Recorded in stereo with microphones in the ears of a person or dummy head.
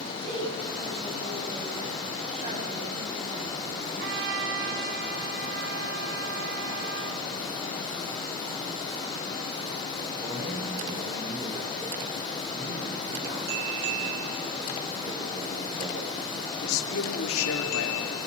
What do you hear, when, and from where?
0.2 s a woman speaking: 35° right (ahead or behind), 9 m
3.9 s a trumpet: 65° right (ahead or behind), 2.5 m
10.2 s a man speaking: 25° right (ahead or behind), 5.5 m
16.6 s a man speaking: 75° left (ahead or behind), 3.5 m